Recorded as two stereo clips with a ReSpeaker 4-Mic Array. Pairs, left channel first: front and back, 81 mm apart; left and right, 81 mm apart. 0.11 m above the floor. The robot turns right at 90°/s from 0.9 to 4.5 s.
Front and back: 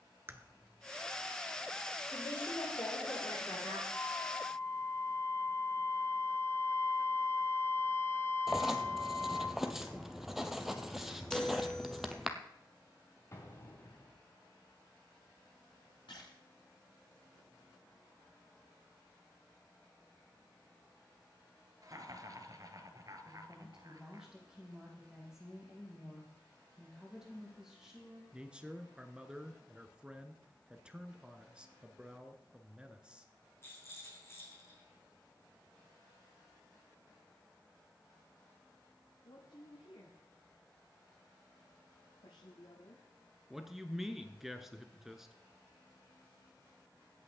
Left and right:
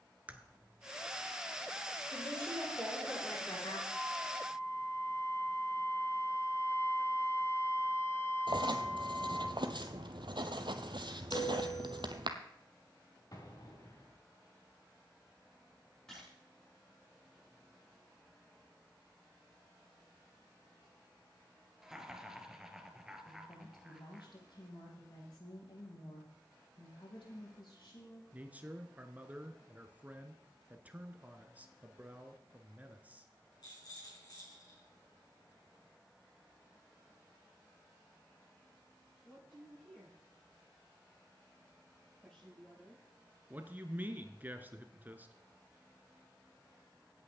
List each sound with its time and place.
0.3 s a crack: 145° right, 0.9 m; by 3.1 s 50° left, 0.9 m
2.1 s a woman speaking: 90° right, 9.5 m; by 3.8 s 55° left, 9.5 m
3.9 s a flute: 10° right, 1.3 m; by 9.5 s 45° left, 1.3 m
8.5 s writing: 95° right, 1.0 m
11.3 s a chime: 75° left, 1.1 m
13.3 s an explosion: 50° left, 4 m
16.1 s a camera shutter: 5° left, 8.5 m
21.8 s laughter: 170° right, 1.5 m
23.2 s a woman speaking: 100° left, 4.5 m
28.3 s a man speaking: 120° right, 1.1 m
33.6 s a rattle: 55° left, 4 m
39.2 s a woman speaking: 5° left, 7 m
43.5 s a man speaking: 100° right, 1.2 m